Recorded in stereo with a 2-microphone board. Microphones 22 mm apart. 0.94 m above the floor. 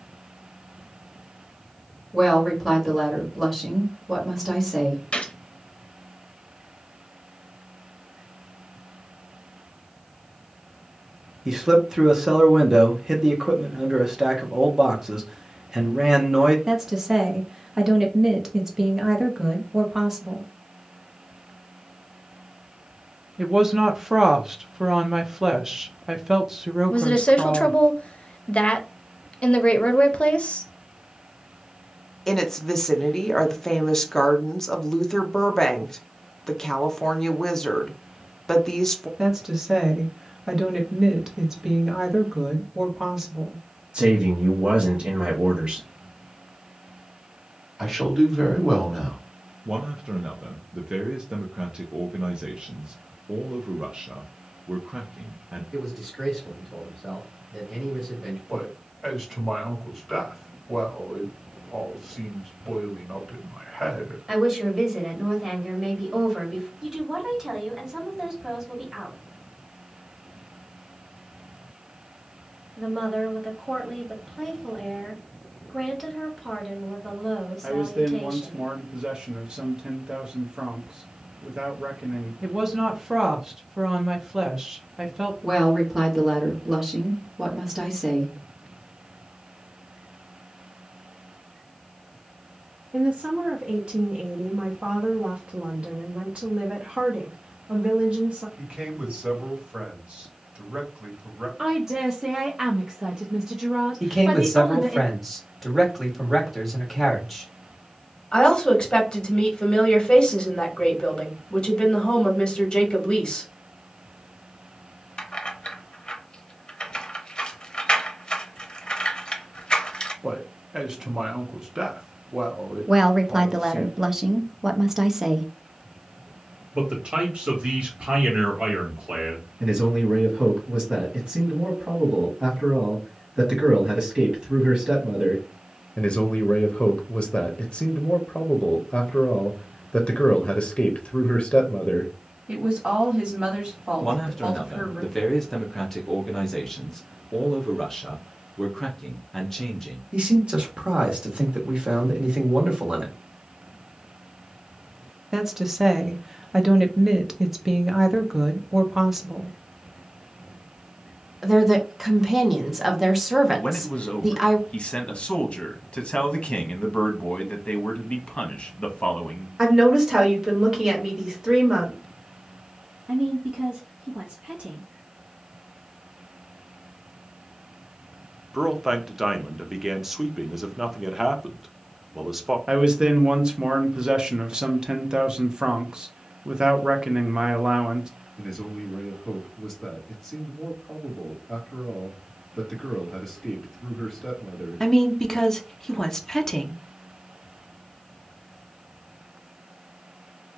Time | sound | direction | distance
2.1 | a woman speaking | 10° right (ahead or behind) | 1.6 m
5.1 | a gunshot | 75° left (ahead or behind) | 0.6 m
11.4 | a man speaking | 25° right (ahead or behind) | 0.8 m
16.7 | a woman speaking | 25° right (ahead or behind) | 0.9 m
23.4 | a woman speaking | 25° right (ahead or behind) | 0.5 m
26.9 | a woman speaking | 65° left (ahead or behind) | 0.6 m
32.3 | a woman speaking | 15° left (ahead or behind) | 0.6 m
39.2 | a woman speaking | 25° right (ahead or behind) | 1.0 m
43.9 | a man speaking | 50° right (ahead or behind) | 0.7 m
47.8 | a man speaking | 5° right (ahead or behind) | 1.6 m
49.6 | a man speaking | 45° right (ahead or behind) | 0.6 m
55.7 | a man speaking | centre (ahead or behind) | 1.5 m
58.5 | a man speaking | 15° right (ahead or behind) | 1.8 m
64.3 | a woman speaking | 15° right (ahead or behind) | 1.8 m
66.8 | a woman speaking | 20° right (ahead or behind) | 1.7 m
72.8 | a woman speaking | 5° right (ahead or behind) | 1.5 m
77.6 | a man speaking | 40° right (ahead or behind) | 0.8 m
82.4 | a woman speaking | 25° right (ahead or behind) | 0.7 m
85.4 | a woman speaking | 20° right (ahead or behind) | 1.2 m
92.9 | a woman speaking | 55° right (ahead or behind) | 0.8 m
98.6 | a man speaking | 65° right (ahead or behind) | 1.7 m
101.6 | a woman speaking | 30° right (ahead or behind) | 0.6 m
104.0 | a man speaking | 10° right (ahead or behind) | 1.4 m
108.3 | a woman speaking | 35° left (ahead or behind) | 1.3 m
115.2 | keys jangling | 45° left (ahead or behind) | 0.5 m
120.2 | a man speaking | 30° right (ahead or behind) | 0.6 m
122.9 | a woman speaking | 25° right (ahead or behind) | 0.5 m
126.7 | a man speaking | 65° right (ahead or behind) | 1.4 m
129.6 | a man speaking | 45° right (ahead or behind) | 1.5 m
136.0 | a man speaking | 55° left (ahead or behind) | 0.6 m
142.5 | a woman speaking | 65° right (ahead or behind) | 1.8 m
144.0 | a man speaking | 10° left (ahead or behind) | 0.6 m
150.1 | a man speaking | 55° right (ahead or behind) | 1.1 m
155.3 | a woman speaking | 20° right (ahead or behind) | 0.5 m
161.4 | a woman speaking | 15° right (ahead or behind) | 0.9 m
163.6 | a man speaking | 60° left (ahead or behind) | 0.9 m
169.6 | a woman speaking | 30° right (ahead or behind) | 1.4 m
173.1 | a woman speaking | 65° right (ahead or behind) | 0.9 m
178.5 | a man speaking | 10° right (ahead or behind) | 0.6 m
182.7 | a man speaking | 45° right (ahead or behind) | 0.6 m
188.4 | a man speaking | centre (ahead or behind) | 1.6 m
194.8 | a woman speaking | 15° left (ahead or behind) | 0.6 m